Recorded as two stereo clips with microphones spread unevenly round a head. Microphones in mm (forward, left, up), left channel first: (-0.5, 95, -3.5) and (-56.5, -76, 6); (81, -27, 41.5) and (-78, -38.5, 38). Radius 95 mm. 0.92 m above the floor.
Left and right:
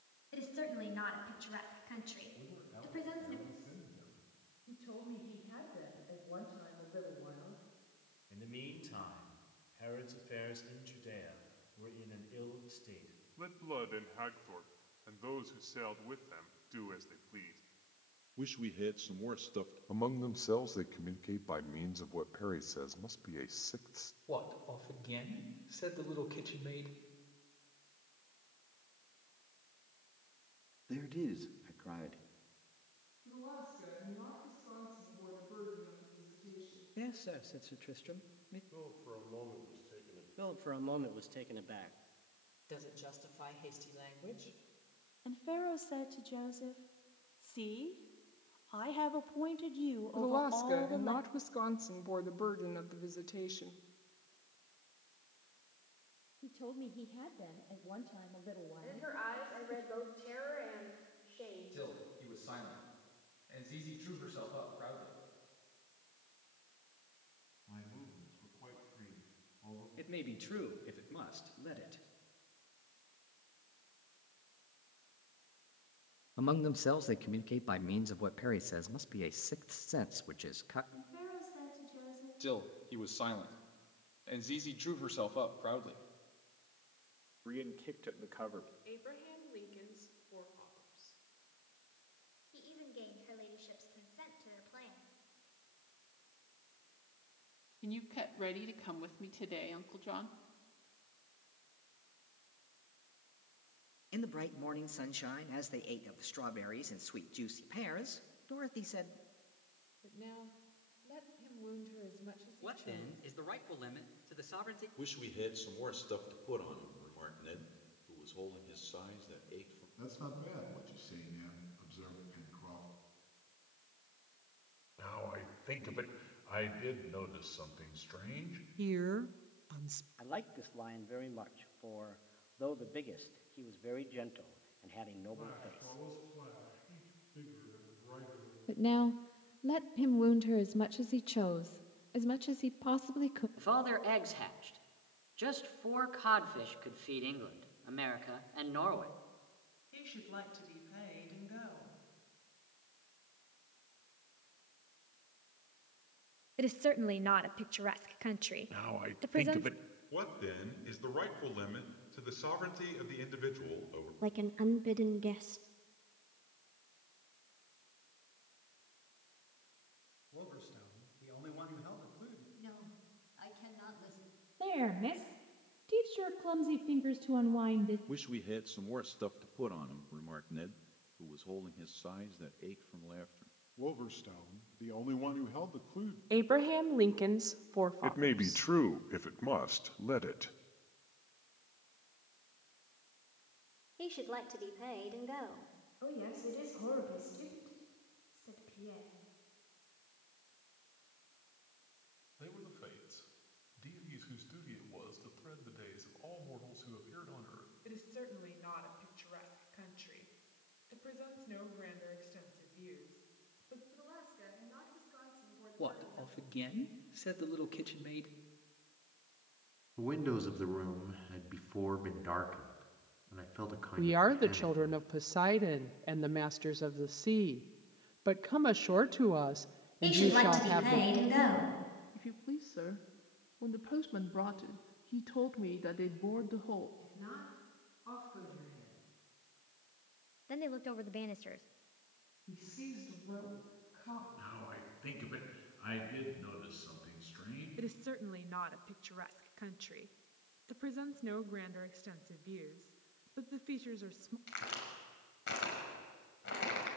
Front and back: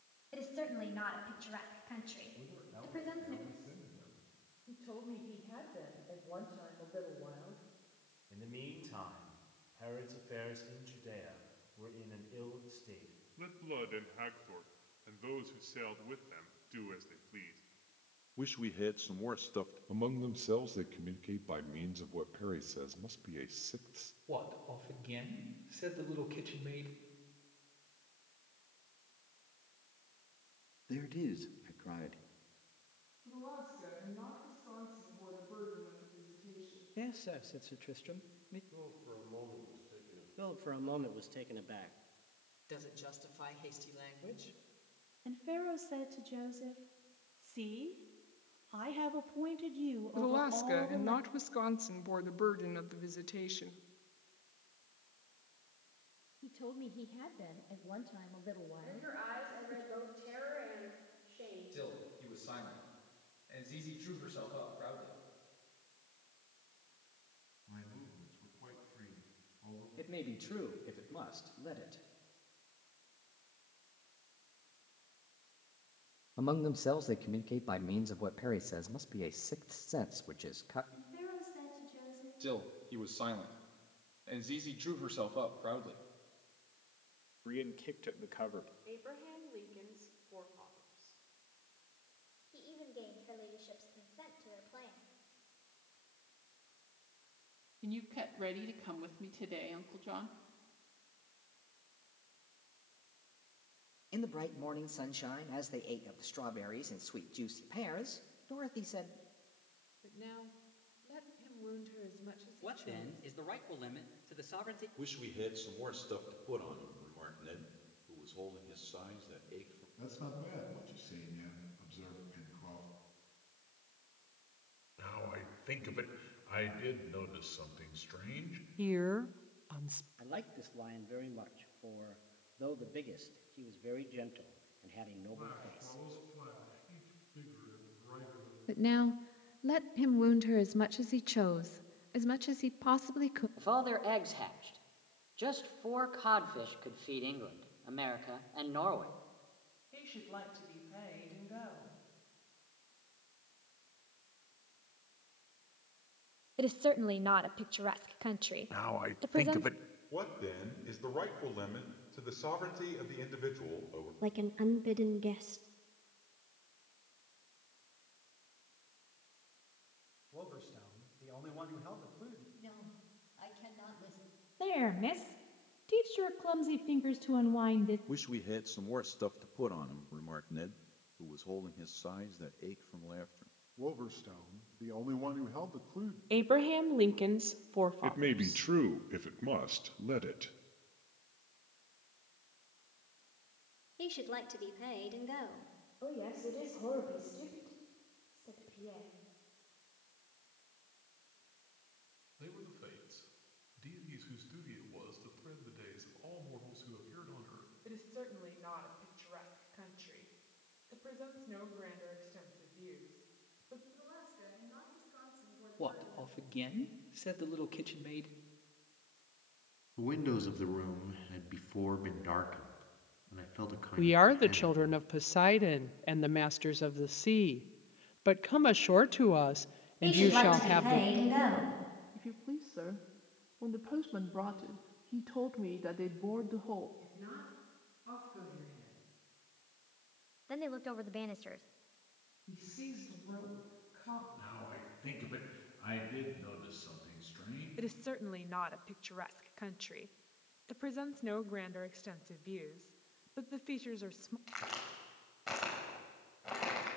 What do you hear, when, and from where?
0.3 s a woman speaking: 95° left, 5.5 m; by 3.4 s 85° left, 7 m
2.4 s a man speaking: 120° left, 4.5 m
4.7 s a woman speaking: 85° left, 4.5 m
8.3 s a man speaking: 110° left, 4.5 m
13.4 s a man speaking: 175° right, 1.5 m
18.4 s a man speaking: 70° right, 0.6 m
19.9 s a man speaking: 140° left, 0.9 m
24.3 s a man speaking: 140° left, 4 m
30.9 s a man speaking: 15° right, 1.6 m
33.2 s a woman speaking: 100° left, 8 m
37.0 s a man speaking: 40° left, 1.4 m
38.7 s a man speaking: 160° left, 4.5 m
40.4 s a man speaking: 150° right, 1.0 m
42.7 s a woman speaking: 20° left, 3.5 m
45.2 s a woman speaking: 135° left, 1.6 m
50.1 s a woman speaking: straight ahead, 1.0 m
56.4 s a woman speaking: 15° left, 1.5 m
58.8 s a woman speaking: 150° left, 4.5 m
61.7 s a man speaking: 40° left, 6 m
67.7 s a man speaking: 10° left, 7.5 m
70.0 s a man speaking: 70° left, 2.0 m
76.4 s a man speaking: 70° left, 0.6 m
80.9 s a woman speaking: 45° left, 8 m
82.4 s a man speaking: 125° left, 1.7 m
87.5 s a man speaking: 25° right, 1.2 m
88.8 s a woman speaking: 110° left, 3.5 m
92.5 s a woman speaking: 75° left, 4 m
97.8 s a woman speaking: 130° left, 1.7 m
104.1 s a man speaking: 70° left, 1.3 m
110.0 s a woman speaking: 25° left, 3 m
112.6 s a man speaking: 50° left, 2 m
115.0 s a man speaking: 125° left, 3 m
120.0 s a man speaking: 60° left, 6.5 m
125.0 s a man speaking: straight ahead, 3.5 m
128.8 s a woman speaking: 100° right, 0.6 m
130.2 s a man speaking: 150° left, 1.3 m
135.3 s a man speaking: 15° left, 9.5 m
138.7 s a woman speaking: 15° left, 0.7 m
143.6 s a man speaking: 115° right, 1.5 m
149.9 s a woman speaking: 80° left, 5.5 m
156.6 s a woman speaking: 135° right, 0.7 m
158.7 s a man speaking: 65° right, 0.6 m
160.1 s a man speaking: 75° left, 3 m
164.2 s a woman speaking: 150° right, 0.8 m
170.3 s a man speaking: 95° left, 4 m
172.6 s a woman speaking: 60° left, 4.5 m
174.6 s a woman speaking: 45° right, 1.1 m
178.1 s a man speaking: 25° right, 0.6 m
183.8 s a man speaking: 120° left, 1.2 m
186.3 s a woman speaking: 170° right, 0.8 m
188.0 s a man speaking: 145° left, 0.8 m
194.0 s a woman speaking: 15° right, 2 m
196.0 s a woman speaking: 75° left, 4 m
202.4 s a man speaking: 150° left, 4.5 m
207.8 s a woman speaking: 110° left, 5 m
213.9 s a woman speaking: 170° left, 10 m
215.8 s a man speaking: 45° left, 1.7 m
220.0 s a man speaking: 25° right, 2.5 m
224.0 s a woman speaking: 40° right, 0.5 m
230.0 s a woman speaking: 105° left, 6.5 m
232.2 s a woman speaking: 100° left, 1.1 m
237.0 s a woman speaking: 145° left, 8.5 m
240.5 s a woman speaking: 95° left, 0.7 m
242.5 s a woman speaking: 30° left, 5.5 m
244.4 s a man speaking: 75° left, 9.5 m
247.8 s a woman speaking: 85° right, 0.9 m
254.5 s a crack: 95° left, 6 m